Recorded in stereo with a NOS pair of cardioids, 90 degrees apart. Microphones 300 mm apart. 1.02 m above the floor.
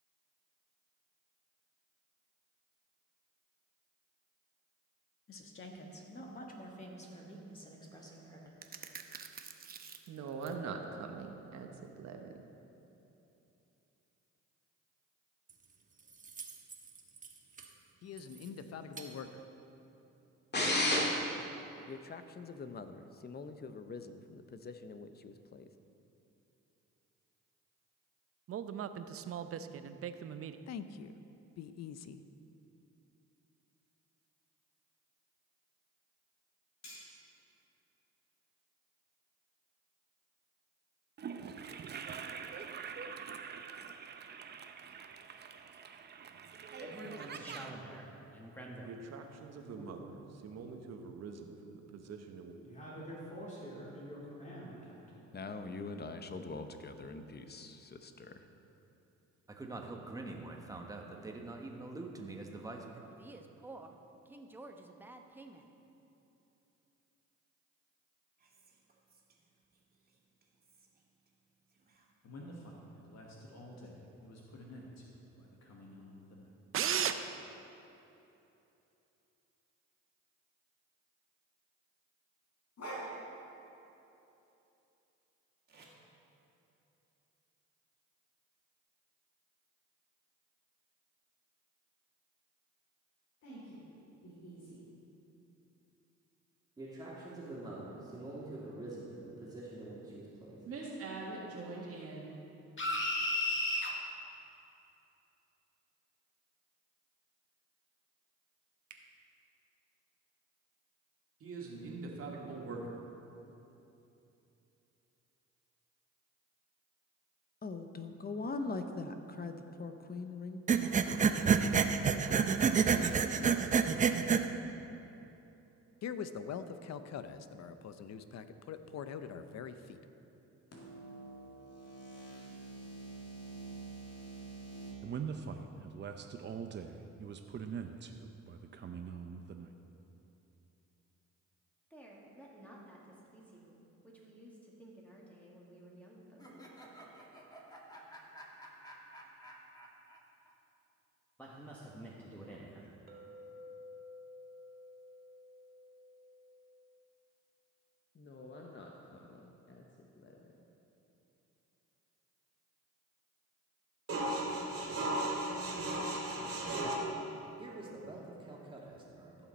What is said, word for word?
Missus Jenkins, not much more famous for weakness in expressing her. No, I'm not coming, answered Levy. He is an indefatigable worker. The attractions of the mother seem only to have arisen from the position in which she was placed. Mold them up into small biscuit and bake them immediately. Thank you. Be easy. The attractions of the mother seem only to have arisen from the position in which... You have a good force here under your command, Captain. Now you and I shall dwell together in peace, sister. I could not help grinning when I found out that they did not even allude to me as the vice... He is poor. King George is a bad payment. And when the fight had lasted all day, it was put an end to by the coming on of the night. Thank you. Be easy. The attractions of the mother seem only to have arisen from the position in which she was placed. Miss Abbott joined in. He is an indefatigable worker. Oh, don't go on like that, cried the poor queen, ring. Here was the wealth of Calcutta, as the Mariposa news packet put it, poured out at our very feet. And when the fight had lasted all day, it was put an end to by the coming on of the night. There, let not that displease you, which we used to think in our day when we were young folk. But he must have meant to do it anyway. No, I'm not coming, answered Levy. Here was the wealth of Calcutta, as the Mariposa.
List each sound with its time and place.
5.3 s a woman speaking: 50° left, 1.3 m; by 8.5 s 10° left, 2.5 m
8.6 s a crack: 30° right, 0.7 m
10.1 s a woman speaking: 70° right, 0.9 m
15.5 s keys jangling: 25° right, 1.1 m
18.0 s a man speaking: 55° left, 0.7 m
20.5 s a drill: 35° left, 2 m
21.9 s a man speaking: 35° left, 0.6 m
28.5 s a man speaking: 50° right, 0.6 m
30.7 s a woman speaking: 65° left, 0.6 m
36.8 s cutlery clinking: 70° left, 4 m
41.2 s a toilet flushing: 35° right, 0.6 m
46.8 s a man speaking: 5° left, 1.9 m
48.8 s a man speaking: 60° right, 1.1 m
52.6 s a man speaking: 25° left, 3.5 m
55.3 s a man speaking: 35° left, 0.7 m
59.5 s a man speaking: 10° right, 1.2 m
63.1 s a woman speaking: 5° right, 0.9 m
68.4 s whispering: 30° right, 2.5 m
72.2 s a man speaking: 65° left, 1.3 m
76.7 s a drill: 50° right, 0.6 m
82.8 s a dog barking: 65° left, 3 m
85.7 s tape being pulled: 30° right, 2 m
93.4 s a woman speaking: 60° left, 3 m
96.8 s a man speaking: 15° right, 2.5 m
100.7 s a woman speaking: 50° right, 1.8 m
102.8 s a scream: 45° left, 1.9 m
108.9 s a finger snap: 70° right, 1.1 m
111.4 s a man speaking: 50° right, 2.0 m
117.6 s a woman speaking: 35° left, 0.7 m
120.7 s breathing: 25° right, 0.5 m
126.0 s a man speaking: 65° left, 0.6 m
130.7 s a microwave: 55° left, 2 m
135.0 s a man speaking: 40° right, 0.6 m
141.9 s a woman speaking: 5° left, 2.5 m
146.4 s laughter: 15° left, 2.5 m
151.4 s a man speaking: 5° left, 1.3 m
153.1 s a clink: 30° right, 2.5 m
158.2 s a woman speaking: 40° left, 0.8 m
164.1 s dishes clattering: 50° right, 2.5 m
167.6 s a man speaking: 15° right, 2 m